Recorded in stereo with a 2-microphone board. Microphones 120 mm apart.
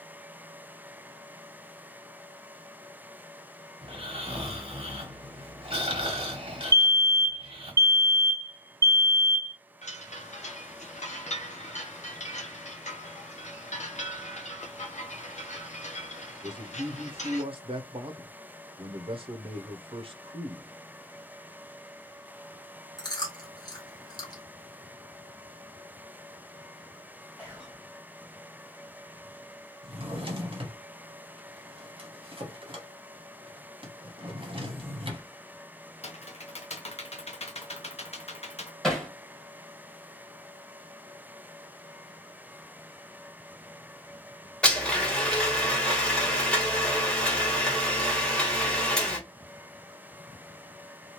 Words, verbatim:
Was it he who threw us that bottom when the vessel made her first cruise?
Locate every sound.
3.8 s snoring: 50° right (ahead or behind), 1.2 m
6.7 s a fire alarm: 25° right (ahead or behind), 0.6 m
9.8 s a chime: 75° left (ahead or behind), 0.8 m
16.4 s a man speaking: 50° right (ahead or behind), 0.6 m
23.0 s chewing: 35° left (ahead or behind), 1.4 m
27.4 s whispering: 5° right (ahead or behind), 0.7 m
29.8 s a drawer: 45° right (ahead or behind), 1.1 m
36.0 s typing on a keyboard: 60° left (ahead or behind), 0.7 m
38.8 s hammering: centre (ahead or behind), 1.4 m
44.6 s a blender: 10° left (ahead or behind), 1.4 m